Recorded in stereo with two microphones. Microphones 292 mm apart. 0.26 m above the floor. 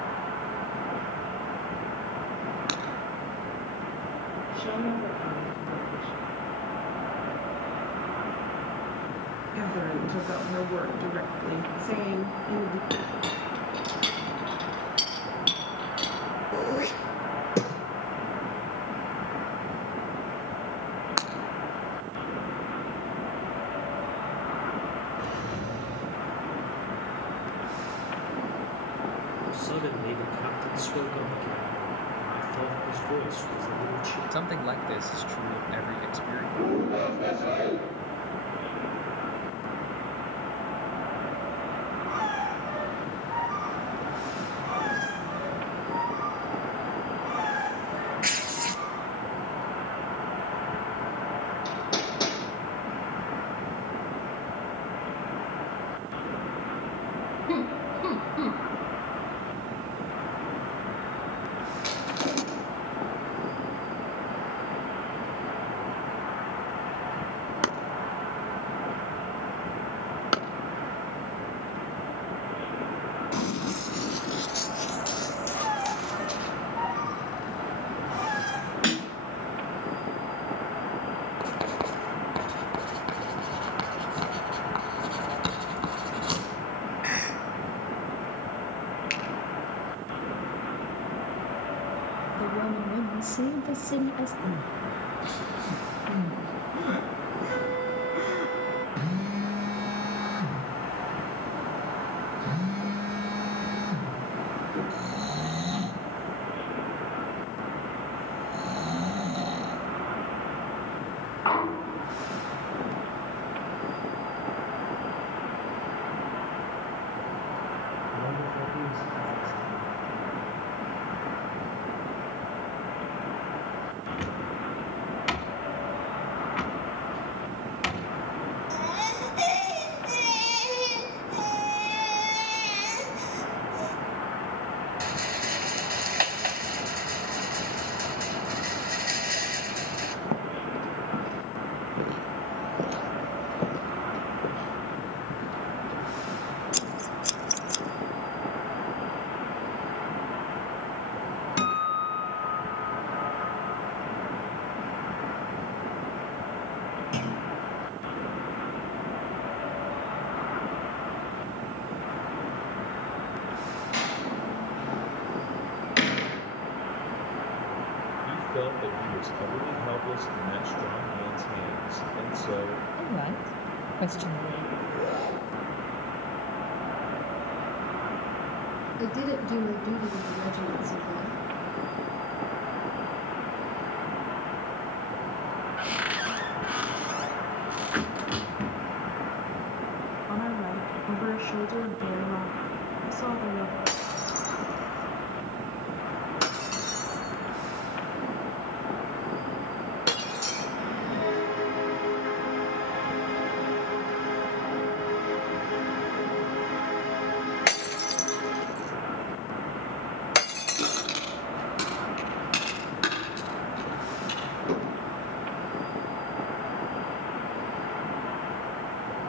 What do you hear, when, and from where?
2.7 s breaking glass: 60° right (ahead or behind), 1.5 m
4.5 s a woman speaking: 15° left (ahead or behind), 7.5 m
9.6 s a woman speaking: 5° right (ahead or behind), 4 m
12.9 s a clink: 15° right (ahead or behind), 4.5 m
16.5 s throat clearing: 10° left (ahead or behind), 3.5 m
21.2 s breaking glass: 10° right (ahead or behind), 1.2 m
25.2 s a drawer: 50° left (ahead or behind), 5.5 m
29.5 s a man speaking: 45° left (ahead or behind), 5.5 m
34.3 s a man speaking: 40° right (ahead or behind), 1.1 m
36.5 s a shout: 35° right (ahead or behind), 2.5 m
42.1 s a squeak: 15° right (ahead or behind), 10 m
48.2 s tearing paper: 30° right (ahead or behind), 1.6 m
51.6 s hammering: 15° left (ahead or behind), 8.5 m
57.5 s laughter: 5° left (ahead or behind), 8 m
61.8 s crushing: 70° right (ahead or behind), 4.5 m
67.6 s chopping: 50° right (ahead or behind), 1.2 m
73.3 s running footsteps: 75° left (ahead or behind), 0.8 m; by 76.5 s 5° right (ahead or behind), 1.6 m
75.5 s a squeak: 15° right (ahead or behind), 5.5 m
78.8 s a snare drum: 40° right (ahead or behind), 1.6 m
81.4 s writing: 15° right (ahead or behind), 3.5 m
87.0 s a cough: 5° right (ahead or behind), 1.5 m
89.1 s a finger snap: 30° left (ahead or behind), 3.5 m
92.3 s a woman speaking: 40° left (ahead or behind), 1.4 m
94.4 s crying: 80° right, 4 m
97.5 s a flute: 40° right (ahead or behind), 0.7 m
99.0 s a phone buzzing: 30° right (ahead or behind), 4 m
104.9 s snoring: 20° right (ahead or behind), 2.5 m
111.5 s a clunk: 15° left (ahead or behind), 0.8 m
118.1 s a man speaking: 55° right (ahead or behind), 7 m
124.1 s a cupboard door: centre (ahead or behind), 3 m
128.7 s a baby crying: 20° right (ahead or behind), 3 m
135.0 s a rattle: 30° right (ahead or behind), 1.7 m
140.3 s footsteps: 85° right, 2.5 m; by 146.1 s 60° left (ahead or behind), 2.5 m
146.7 s scissors: 75° left (ahead or behind), 0.7 m
151.6 s a guitar: 40° left (ahead or behind), 2.5 m
157.1 s a clunk: 70° right (ahead or behind), 5.5 m
163.9 s a door slam: 40° left (ahead or behind), 5.5 m
168.2 s a man speaking: 10° left (ahead or behind), 3 m
173.0 s a woman speaking: 20° left (ahead or behind), 2.0 m
174.8 s a zipper: 45° left (ahead or behind), 6.5 m
179.0 s a woman speaking: 10° left (ahead or behind), 4 m
185.8 s a cupboard door: 5° right (ahead or behind), 1.1 m
190.3 s a woman speaking: 10° left (ahead or behind), 3 m
193.9 s breaking glass: 55° right (ahead or behind), 3 m
200.8 s a bell: 45° left (ahead or behind), 4 m
207.7 s breaking glass: 35° left (ahead or behind), 0.8 m
210.8 s crushing: 65° right (ahead or behind), 9 m
214.7 s dishes clattering: 70° right (ahead or behind), 3.5 m